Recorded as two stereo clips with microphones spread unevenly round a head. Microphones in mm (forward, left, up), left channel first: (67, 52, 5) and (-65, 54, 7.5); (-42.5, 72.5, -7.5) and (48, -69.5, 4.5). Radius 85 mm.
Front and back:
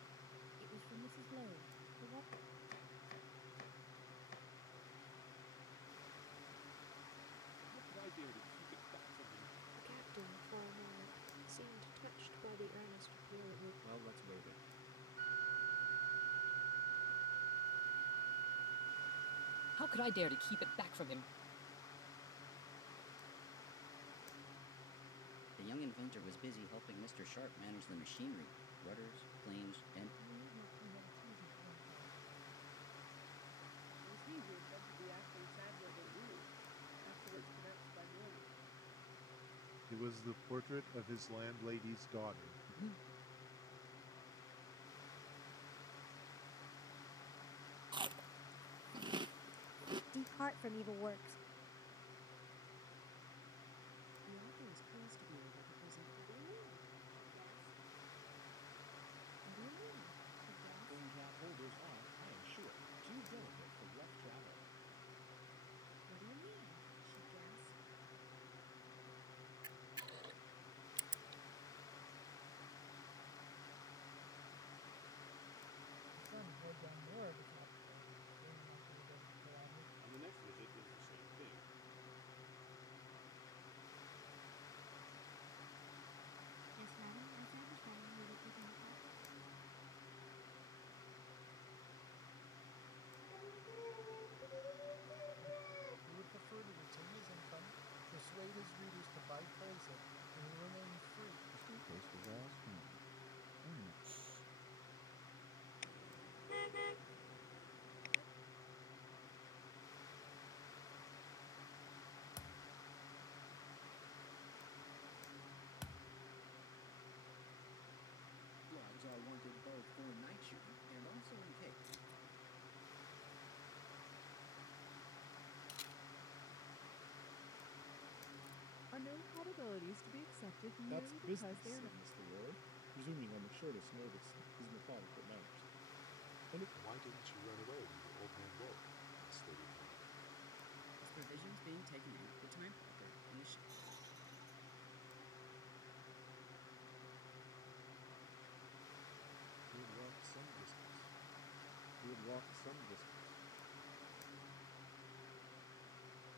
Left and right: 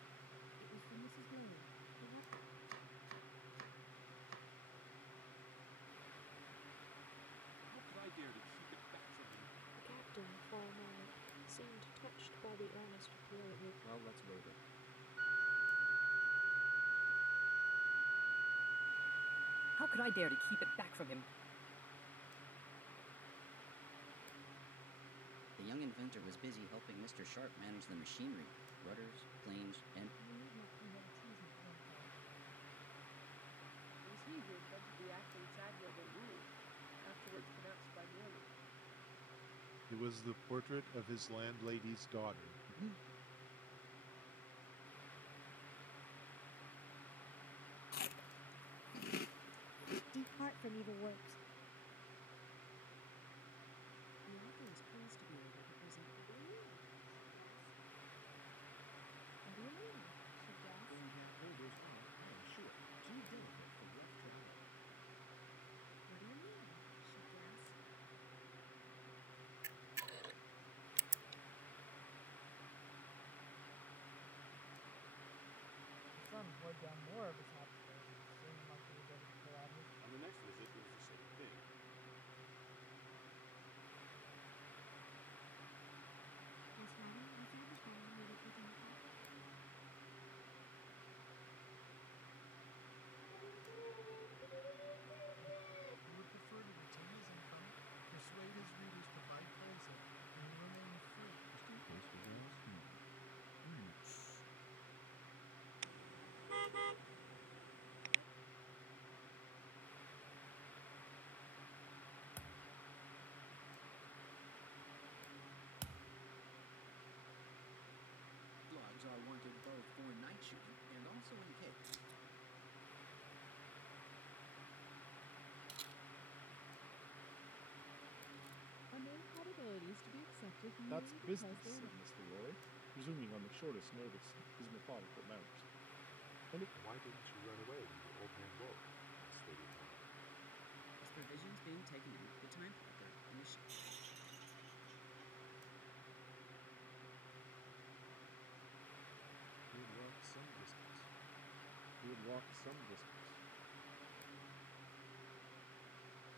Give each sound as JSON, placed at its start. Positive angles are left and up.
{"t": 0.6, "sound": "a woman speaking", "azimuth_deg": 140}
{"t": 2.3, "sound": "chopping", "azimuth_deg": -45}
{"t": 7.7, "sound": "a man speaking", "azimuth_deg": -45}
{"t": 9.8, "sound": "a woman speaking", "azimuth_deg": 180}
{"t": 13.8, "sound": "a man speaking", "azimuth_deg": 180}
{"t": 15.2, "sound": "a flute", "azimuth_deg": -140}
{"t": 19.8, "sound": "a man speaking", "azimuth_deg": 45}
{"t": 25.6, "sound": "a man speaking", "azimuth_deg": -25}
{"t": 30.2, "sound": "a woman speaking", "azimuth_deg": 175}
{"t": 34.0, "sound": "a woman speaking", "azimuth_deg": -130}
{"t": 39.9, "sound": "a man speaking", "azimuth_deg": -120}
{"t": 42.7, "sound": "breathing", "azimuth_deg": -15}
{"t": 47.9, "sound": "chewing", "azimuth_deg": 130}
{"t": 50.1, "sound": "a woman speaking", "azimuth_deg": 70}
{"t": 54.3, "sound": "a woman speaking", "azimuth_deg": 160}
{"t": 56.2, "sound": "a woman speaking", "azimuth_deg": 155}
{"t": 59.5, "sound": "a woman speaking", "azimuth_deg": -175}
{"t": 60.9, "sound": "a man speaking", "azimuth_deg": 145}
{"t": 66.1, "sound": "a woman speaking", "azimuth_deg": 155}
{"t": 69.6, "sound": "a camera shutter", "azimuth_deg": -125}
{"t": 76.2, "sound": "a woman speaking", "azimuth_deg": -145}
{"t": 80.0, "sound": "a man speaking", "azimuth_deg": -125}
{"t": 86.8, "sound": "a woman speaking", "azimuth_deg": 160}
{"t": 93.3, "sound": "singing", "azimuth_deg": 65}
{"t": 96.1, "sound": "a man speaking", "azimuth_deg": 120}
{"t": 101.5, "sound": "a man speaking", "azimuth_deg": 115}
{"t": 104.0, "sound": "breathing", "azimuth_deg": 130}
{"t": 105.8, "sound": "a car horn", "azimuth_deg": -45}
{"t": 112.4, "sound": "a thud", "azimuth_deg": 45}
{"t": 115.8, "sound": "a thud", "azimuth_deg": -95}
{"t": 118.7, "sound": "a man speaking", "azimuth_deg": -40}
{"t": 121.8, "sound": "scissors", "azimuth_deg": -55}
{"t": 125.7, "sound": "a camera shutter", "azimuth_deg": 0}
{"t": 128.9, "sound": "a woman speaking", "azimuth_deg": 70}
{"t": 130.9, "sound": "a man speaking", "azimuth_deg": -140}
{"t": 136.8, "sound": "a man speaking", "azimuth_deg": 45}
{"t": 141.0, "sound": "a man speaking", "azimuth_deg": 160}
{"t": 143.7, "sound": "breaking glass", "azimuth_deg": -110}
{"t": 149.7, "sound": "a man speaking", "azimuth_deg": 155}
{"t": 152.0, "sound": "a man speaking", "azimuth_deg": -20}